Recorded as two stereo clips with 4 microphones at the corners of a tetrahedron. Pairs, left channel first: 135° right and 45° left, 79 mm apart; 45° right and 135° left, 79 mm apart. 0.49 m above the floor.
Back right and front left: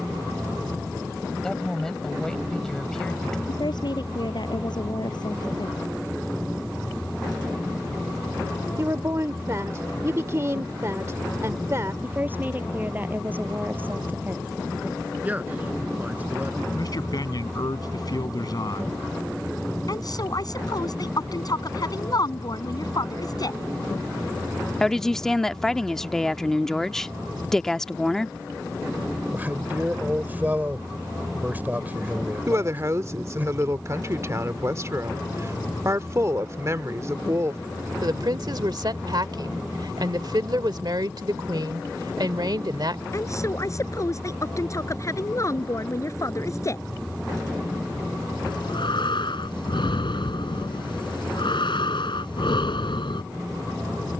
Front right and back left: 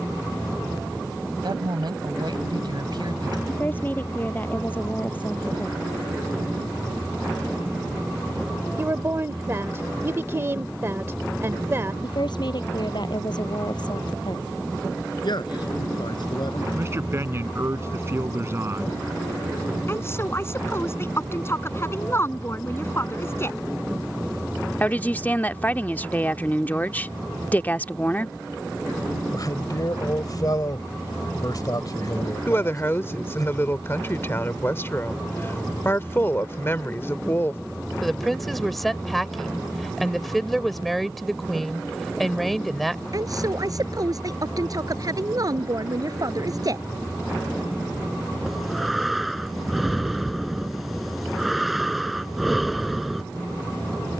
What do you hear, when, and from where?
1.4 s a woman speaking: 145° left
3.5 s a woman speaking: 110° right
8.8 s a woman speaking: 90° left
12.0 s a woman speaking: 20° right
15.2 s a man speaking: 25° right
16.8 s a man speaking: 170° right
19.9 s a woman speaking: 100° right
24.8 s a woman speaking: 60° right
29.3 s a man speaking: 20° right
32.5 s a woman speaking: 5° left
38.0 s a woman speaking: 45° left
43.1 s a woman speaking: 175° left
48.5 s breathing: 135° right